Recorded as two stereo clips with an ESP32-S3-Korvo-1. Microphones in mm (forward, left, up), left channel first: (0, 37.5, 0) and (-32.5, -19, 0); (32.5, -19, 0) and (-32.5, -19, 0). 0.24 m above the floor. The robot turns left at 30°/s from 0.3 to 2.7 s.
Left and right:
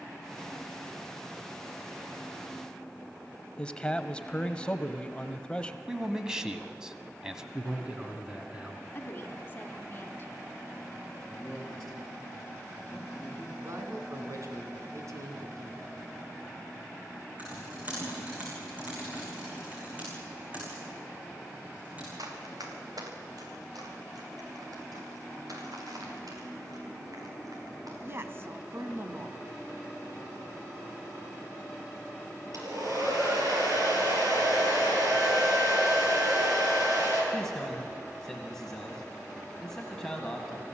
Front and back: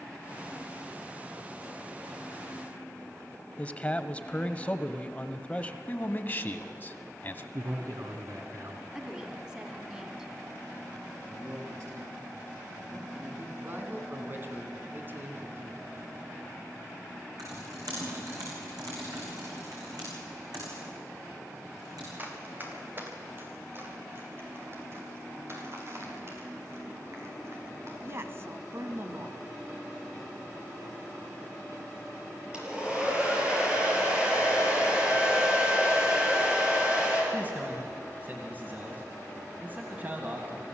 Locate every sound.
3.6 s a man speaking: 20° left, 0.9 m
5.9 s a man speaking: 45° right, 1.3 m
7.5 s a man speaking: 170° left, 2.5 m
8.9 s a woman speaking: 105° left, 2 m
11.2 s a man speaking: 145° left, 6 m
13.6 s a man speaking: 130° right, 3 m
17.4 s typing on a keyboard: 175° left, 7 m
22.2 s running footsteps: 120° right, 4.5 m; by 27.9 s 135° right, 7.5 m
28.0 s a woman speaking: 155° right, 1.4 m
32.5 s a hair dryer: 105° right, 5.5 m
37.3 s a man speaking: 140° left, 2.0 m